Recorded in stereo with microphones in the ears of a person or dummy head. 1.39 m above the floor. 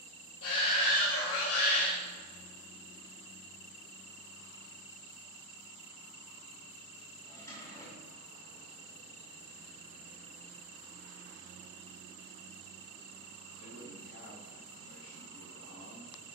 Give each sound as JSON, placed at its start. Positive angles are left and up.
{"t": 0.4, "sound": "a shout", "side_deg": 70, "distance_m": 1.6}
{"t": 7.2, "sound": "a drawer", "side_deg": 15, "distance_m": 1.8}
{"t": 13.6, "sound": "a man speaking", "side_deg": 75, "distance_m": 3.0}